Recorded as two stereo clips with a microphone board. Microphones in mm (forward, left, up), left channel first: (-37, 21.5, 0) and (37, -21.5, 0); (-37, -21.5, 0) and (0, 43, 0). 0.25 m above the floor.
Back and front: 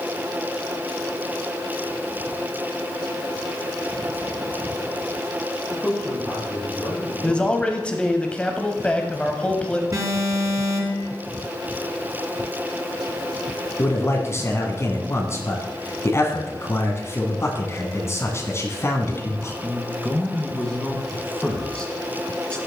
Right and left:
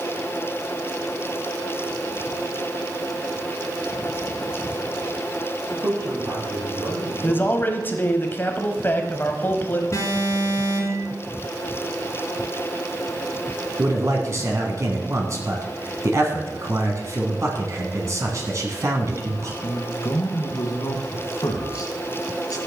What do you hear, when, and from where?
5.7 s a man speaking: 90° left, 5 m
7.2 s a man speaking: 145° right, 1.1 m
9.9 s an alarm: 75° right, 4 m
13.8 s a man speaking: 100° left, 1.9 m
19.6 s a man speaking: 130° right, 1.7 m